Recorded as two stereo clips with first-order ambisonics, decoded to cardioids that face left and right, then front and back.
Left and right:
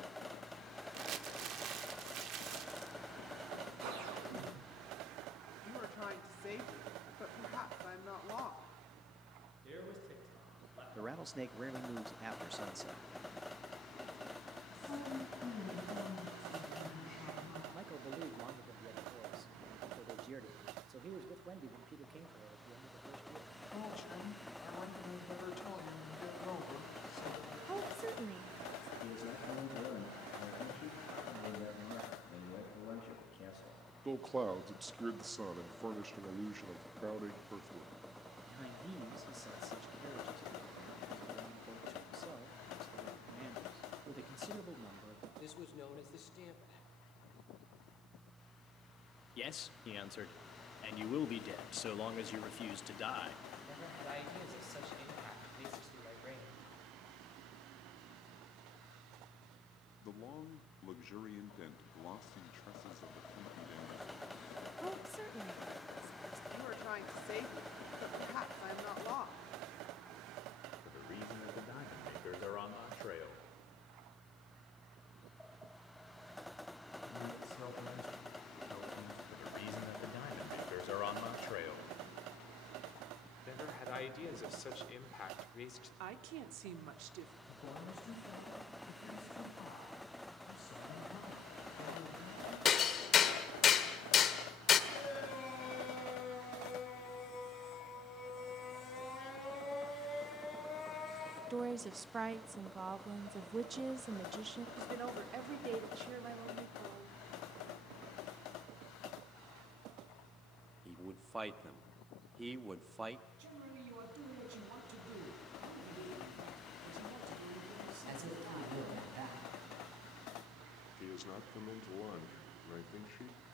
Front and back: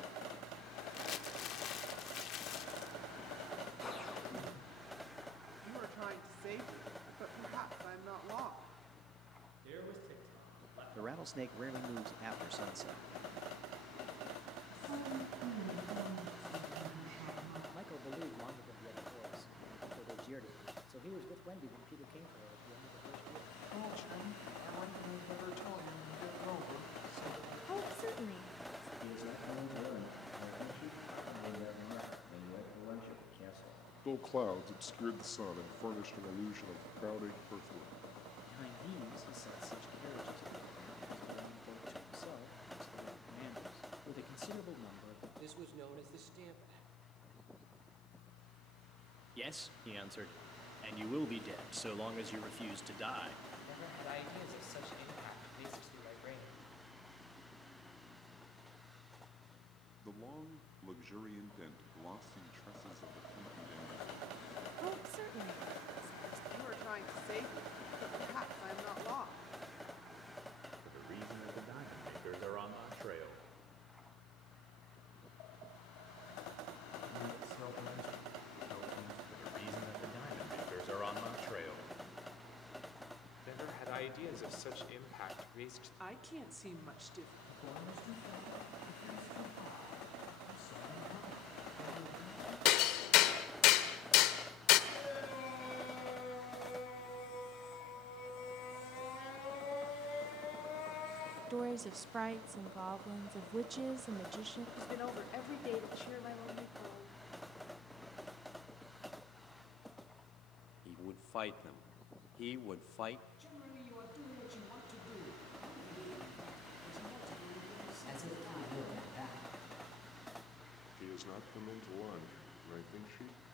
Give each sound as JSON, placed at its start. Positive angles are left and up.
{"t": 0.9, "sound": "crumpling", "azimuth_deg": -45, "distance_m": 1.2}
{"t": 3.8, "sound": "a whoosh", "azimuth_deg": -70, "distance_m": 3.5}
{"t": 5.6, "sound": "a woman speaking", "azimuth_deg": 160, "distance_m": 1.5}
{"t": 9.6, "sound": "a man speaking", "azimuth_deg": -150, "distance_m": 8.5}
{"t": 10.9, "sound": "a man speaking", "azimuth_deg": -145, "distance_m": 0.7}
{"t": 14.7, "sound": "a woman speaking", "azimuth_deg": 160, "distance_m": 8.0}
{"t": 17.7, "sound": "a man speaking", "azimuth_deg": -85, "distance_m": 1.2}
{"t": 23.7, "sound": "a woman speaking", "azimuth_deg": 20, "distance_m": 3.5}
{"t": 27.7, "sound": "a woman speaking", "azimuth_deg": -40, "distance_m": 1.1}
{"t": 29.0, "sound": "a man speaking", "azimuth_deg": 40, "distance_m": 6.5}
{"t": 34.0, "sound": "a man speaking", "azimuth_deg": -35, "distance_m": 0.7}
{"t": 38.5, "sound": "a man speaking", "azimuth_deg": -15, "distance_m": 1.2}
{"t": 45.4, "sound": "a man speaking", "azimuth_deg": 140, "distance_m": 2.5}
{"t": 49.4, "sound": "a man speaking", "azimuth_deg": 95, "distance_m": 1.0}
{"t": 53.7, "sound": "a man speaking", "azimuth_deg": -5, "distance_m": 3.0}
{"t": 60.0, "sound": "a man speaking", "azimuth_deg": 90, "distance_m": 1.0}
{"t": 64.8, "sound": "a woman speaking", "azimuth_deg": -175, "distance_m": 0.7}
{"t": 66.5, "sound": "a woman speaking", "azimuth_deg": 60, "distance_m": 1.8}
{"t": 70.8, "sound": "a man speaking", "azimuth_deg": 140, "distance_m": 2.0}
{"t": 77.0, "sound": "a man speaking", "azimuth_deg": 20, "distance_m": 6.5}
{"t": 79.3, "sound": "a man speaking", "azimuth_deg": 75, "distance_m": 3.0}
{"t": 83.5, "sound": "a man speaking", "azimuth_deg": 25, "distance_m": 2.5}
{"t": 86.0, "sound": "a woman speaking", "azimuth_deg": -95, "distance_m": 1.6}
{"t": 87.5, "sound": "a man speaking", "azimuth_deg": 25, "distance_m": 6.5}
{"t": 92.7, "sound": "hammering", "azimuth_deg": 25, "distance_m": 1.6}
{"t": 94.9, "sound": "a shout", "azimuth_deg": 15, "distance_m": 7.0}
{"t": 101.5, "sound": "a woman speaking", "azimuth_deg": -125, "distance_m": 0.6}
{"t": 104.8, "sound": "a woman speaking", "azimuth_deg": -40, "distance_m": 1.8}
{"t": 110.8, "sound": "a man speaking", "azimuth_deg": -15, "distance_m": 1.0}
{"t": 113.4, "sound": "a man speaking", "azimuth_deg": -80, "distance_m": 5.0}
{"t": 118.1, "sound": "a man speaking", "azimuth_deg": -80, "distance_m": 5.0}
{"t": 121.0, "sound": "a man speaking", "azimuth_deg": 45, "distance_m": 1.6}